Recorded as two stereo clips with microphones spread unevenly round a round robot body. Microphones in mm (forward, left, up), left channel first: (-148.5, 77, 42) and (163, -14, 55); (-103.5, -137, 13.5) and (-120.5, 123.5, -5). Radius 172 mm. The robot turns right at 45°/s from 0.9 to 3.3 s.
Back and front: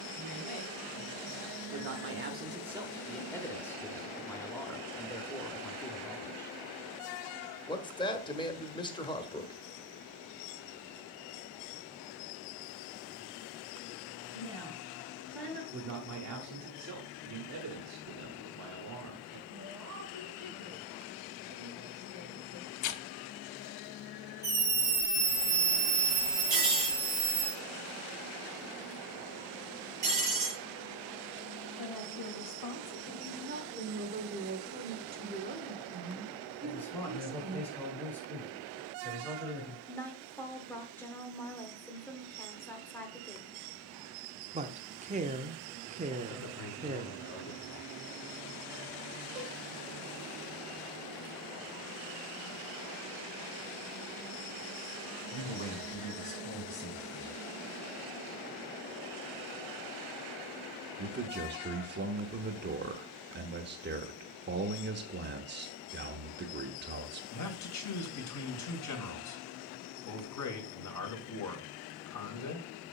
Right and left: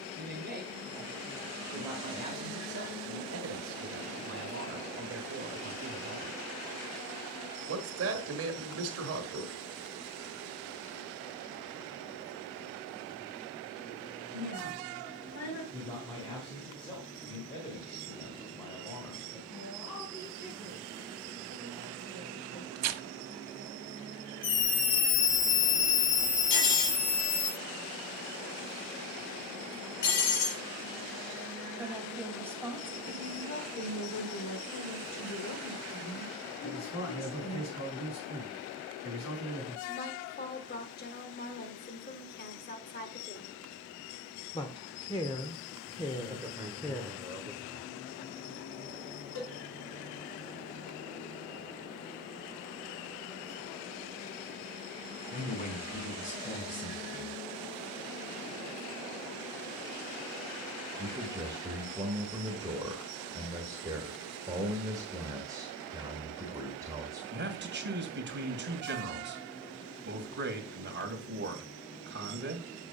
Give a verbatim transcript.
But not my absence itself, the evidence to them, my alarm, and therefore my human body. What's that? Demanded Mister Hosbrook. Would not my absence itself be evidence to my alarm? But I feel responsible for not being overruled to do it. It's fine, there's no place called New Spring. There is nothing in it. Nightfall blocked General Marlinson from the camps outside the gate. But care, care, care. Anyway, he was fantasy. With a gesture, he flung open the door and met Scarab, following his glance down the great talus. You have to choose between two generals, both great in the art of war, Conde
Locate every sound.
0.2 s a man speaking: 145° left, 4 m; by 1.6 s 175° left, 4 m
1.7 s a man speaking: 10° left, 1.1 m; by 6.5 s 85° left, 1.1 m
7.7 s a man speaking: 90° left, 1.3 m
14.3 s a woman speaking: 110° right, 3.5 m
15.7 s a man speaking: 10° right, 1.6 m
19.5 s a woman speaking: 65° right, 3 m
22.8 s tearing paper: 125° left, 0.6 m
24.4 s a scream: 95° right, 2.5 m
26.5 s cutlery clinking: 85° right, 5 m
31.8 s a woman speaking: 175° left, 2.5 m
33.1 s a woman speaking: 70° right, 1.5 m
36.6 s a man speaking: 110° right, 4.5 m
39.9 s a woman speaking: 120° right, 1.5 m
44.5 s a woman speaking: 35° right, 0.7 m
46.3 s a man speaking: 165° left, 1.7 m
49.4 s a cowbell: 80° right, 2 m
55.3 s a man speaking: 145° right, 4 m
61.0 s a man speaking: 25° left, 0.9 m
67.3 s a man speaking: 135° left, 2 m